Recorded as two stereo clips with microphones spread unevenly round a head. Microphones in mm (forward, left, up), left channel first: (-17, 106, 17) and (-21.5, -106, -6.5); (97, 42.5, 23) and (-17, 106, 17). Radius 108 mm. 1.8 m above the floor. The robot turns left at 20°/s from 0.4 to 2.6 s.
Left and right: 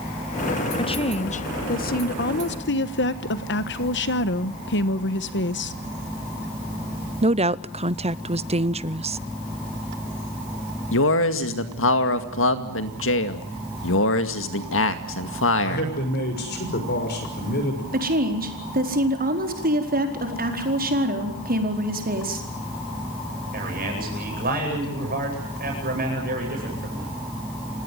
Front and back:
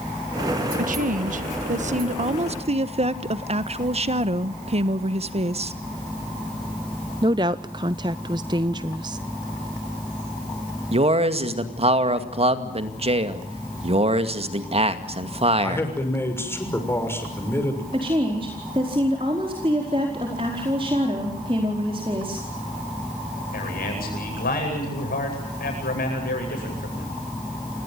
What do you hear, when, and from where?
0.8 s a woman speaking: 150° left, 1.4 m; by 5.8 s 115° left, 1.4 m
7.2 s a woman speaking: 150° right, 0.6 m
10.9 s a man speaking: 110° left, 2.5 m
15.6 s a man speaking: 40° left, 6 m
17.9 s a woman speaking: 140° right, 4.5 m
23.5 s a man speaking: 40° right, 9.5 m